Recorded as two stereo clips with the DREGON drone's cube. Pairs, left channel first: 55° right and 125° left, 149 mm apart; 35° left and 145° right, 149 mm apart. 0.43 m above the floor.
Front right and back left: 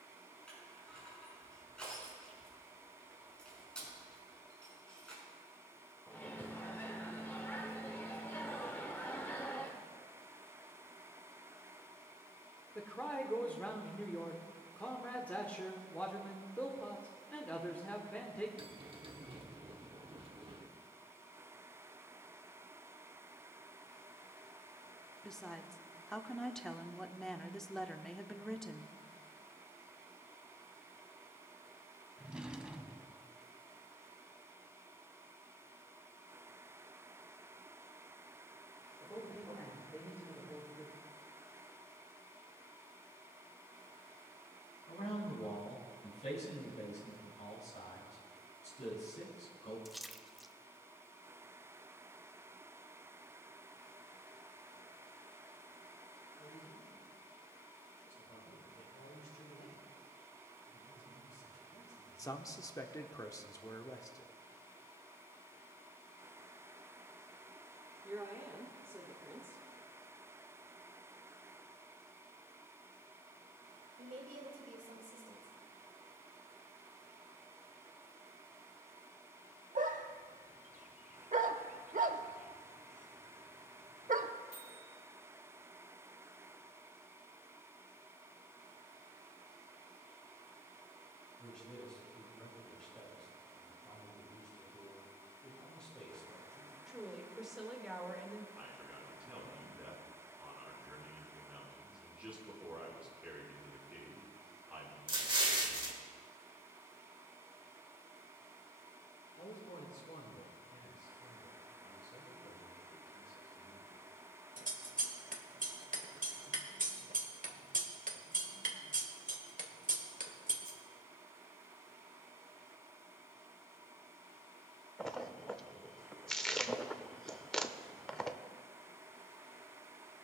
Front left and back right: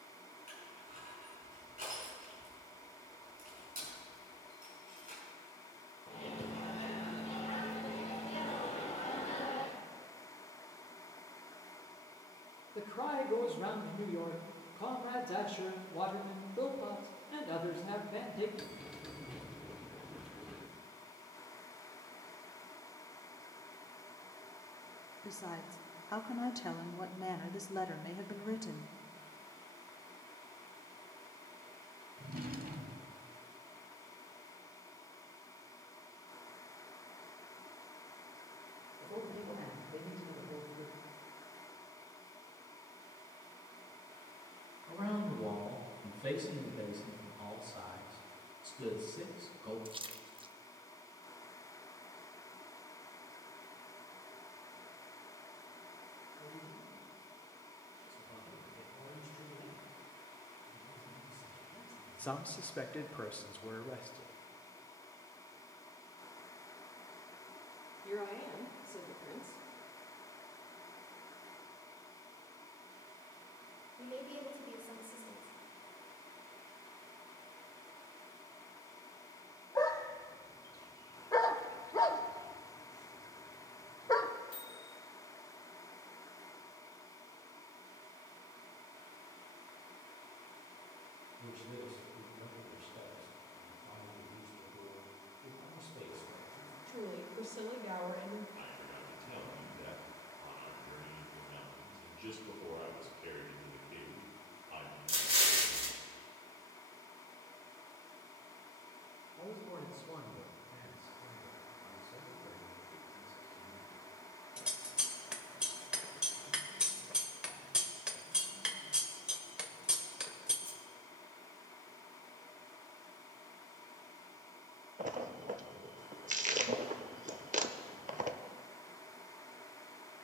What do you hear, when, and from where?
0.5 s crushing: 140° right, 6.5 m
6.1 s a microwave: 15° left, 1.0 m
12.8 s a man speaking: 15° left, 1.2 m
18.6 s a bell: 135° left, 1.1 m
25.2 s a woman speaking: 25° left, 0.7 m
32.2 s a drawer: 150° right, 0.8 m
39.0 s a man speaking: 130° right, 5.5 m
44.9 s a man speaking: 90° right, 5 m
49.9 s a splash: 145° right, 0.5 m
56.4 s a man speaking: 25° right, 4 m
62.2 s a man speaking: 30° right, 0.8 m
68.0 s a woman speaking: 85° left, 1.3 m
74.0 s a woman speaking: 140° left, 3 m
79.8 s a dog barking: 100° left, 0.7 m
84.5 s a microwave: 85° left, 2.5 m
91.4 s a man speaking: 140° right, 5.5 m
96.9 s a woman speaking: 150° right, 1.8 m
98.6 s a man speaking: 155° right, 4 m
105.1 s an explosion: 175° left, 1.8 m
109.4 s a man speaking: 35° right, 4.5 m
114.6 s scissors: 130° left, 1.3 m
120.6 s scissors: 135° left, 3 m
125.0 s a splash: 140° right, 0.7 m